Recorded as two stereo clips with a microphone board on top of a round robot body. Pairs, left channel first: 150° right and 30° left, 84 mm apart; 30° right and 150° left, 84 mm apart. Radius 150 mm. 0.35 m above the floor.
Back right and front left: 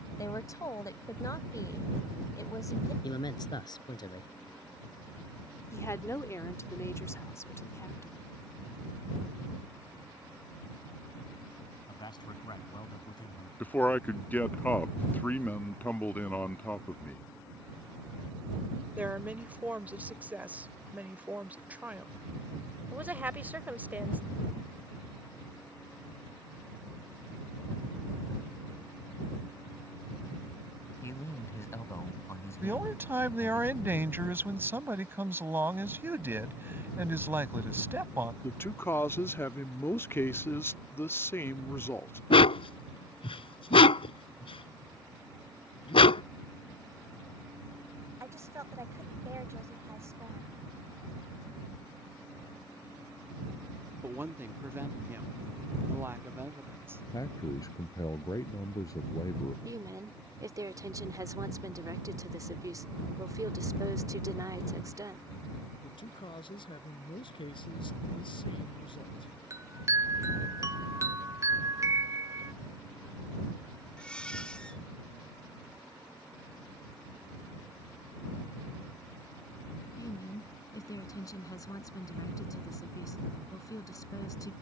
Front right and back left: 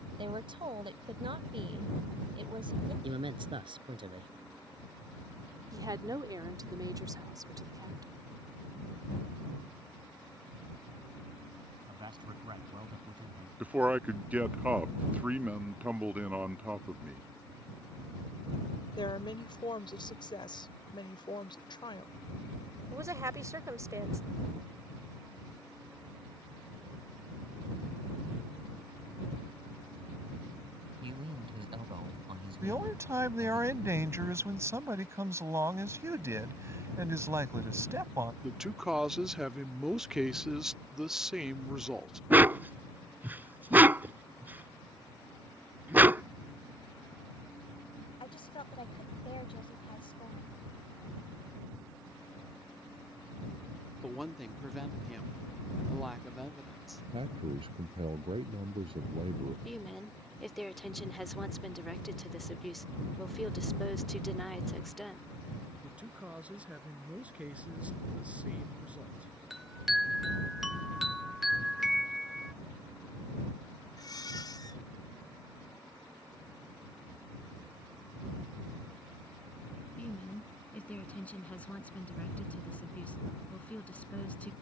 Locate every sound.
0.2 s a woman speaking: 160° left
3.0 s a man speaking: 175° left
5.7 s a woman speaking: 165° left
11.9 s a man speaking: straight behind
13.6 s a man speaking: 170° right
19.0 s a woman speaking: 40° right
22.9 s a woman speaking: 100° left
31.0 s a man speaking: 155° left
32.6 s a man speaking: 95° left
38.4 s a man speaking: 130° right
42.3 s a dog barking: 140° right
48.2 s a woman speaking: 25° right
54.0 s a woman speaking: 60° left
57.1 s a man speaking: 160° left
59.6 s a woman speaking: 60° left
65.8 s a man speaking: 135° right
69.5 s a chime: 65° left
74.0 s a squeak: 70° right
80.0 s a woman speaking: 105° right